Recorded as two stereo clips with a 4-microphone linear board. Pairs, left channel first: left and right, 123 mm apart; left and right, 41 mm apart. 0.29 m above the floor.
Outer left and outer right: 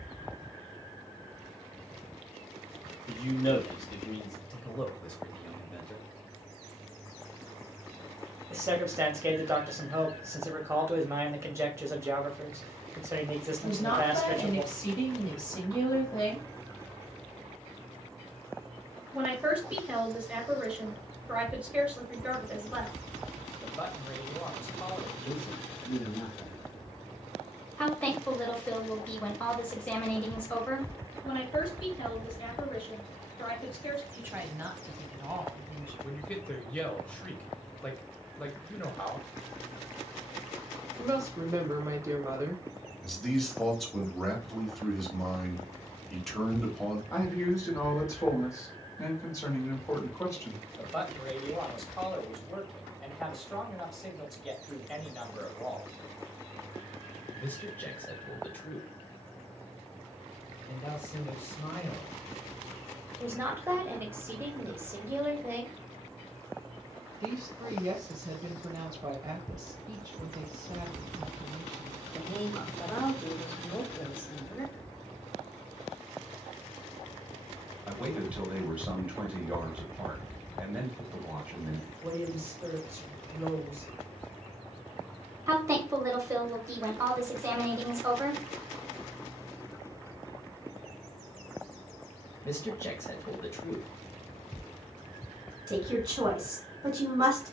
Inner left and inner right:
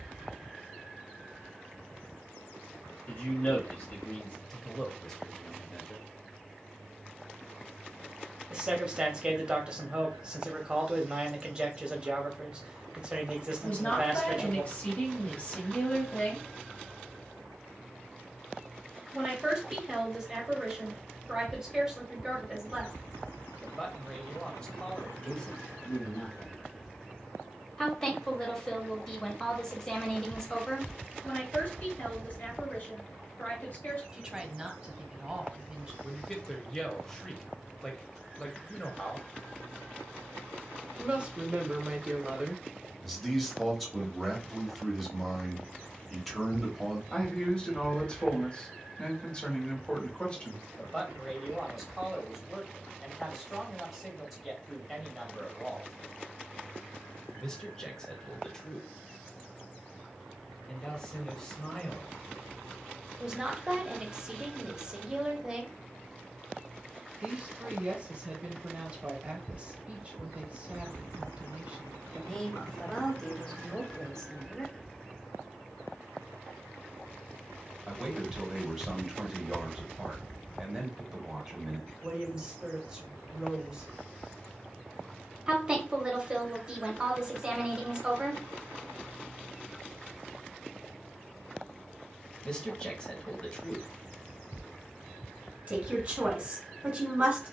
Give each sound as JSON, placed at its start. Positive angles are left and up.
{"t": 3.1, "sound": "a man speaking", "side_deg": 30, "distance_m": 1.0}
{"t": 4.5, "sound": "a man speaking", "side_deg": 10, "distance_m": 1.0}
{"t": 8.5, "sound": "a man speaking", "side_deg": -20, "distance_m": 1.0}
{"t": 13.6, "sound": "a woman speaking", "side_deg": 35, "distance_m": 1.7}
{"t": 19.1, "sound": "a woman speaking", "side_deg": -10, "distance_m": 1.4}
{"t": 23.6, "sound": "a man speaking", "side_deg": 20, "distance_m": 0.9}
{"t": 25.2, "sound": "a man speaking", "side_deg": 20, "distance_m": 1.6}
{"t": 27.8, "sound": "a woman speaking", "side_deg": 15, "distance_m": 1.3}
{"t": 31.2, "sound": "a woman speaking", "side_deg": 45, "distance_m": 2.0}
{"t": 34.1, "sound": "a woman speaking", "side_deg": -15, "distance_m": 1.7}
{"t": 36.0, "sound": "a man speaking", "side_deg": 10, "distance_m": 1.0}
{"t": 41.0, "sound": "a woman speaking", "side_deg": -25, "distance_m": 0.9}
{"t": 43.0, "sound": "a man speaking", "side_deg": 0, "distance_m": 1.3}
{"t": 47.1, "sound": "a man speaking", "side_deg": 25, "distance_m": 1.6}
{"t": 50.8, "sound": "a man speaking", "side_deg": 0, "distance_m": 1.7}
{"t": 57.4, "sound": "a man speaking", "side_deg": 15, "distance_m": 0.9}
{"t": 60.7, "sound": "a woman speaking", "side_deg": 20, "distance_m": 1.3}
{"t": 63.2, "sound": "a woman speaking", "side_deg": -20, "distance_m": 0.9}
{"t": 67.2, "sound": "a woman speaking", "side_deg": -30, "distance_m": 1.0}
{"t": 72.1, "sound": "a woman speaking", "side_deg": 15, "distance_m": 1.1}
{"t": 77.9, "sound": "a man speaking", "side_deg": -10, "distance_m": 1.5}
{"t": 82.0, "sound": "a woman speaking", "side_deg": -20, "distance_m": 1.3}
{"t": 85.5, "sound": "a woman speaking", "side_deg": -25, "distance_m": 1.0}
{"t": 92.4, "sound": "a man speaking", "side_deg": 25, "distance_m": 1.5}
{"t": 95.7, "sound": "a woman speaking", "side_deg": -30, "distance_m": 1.4}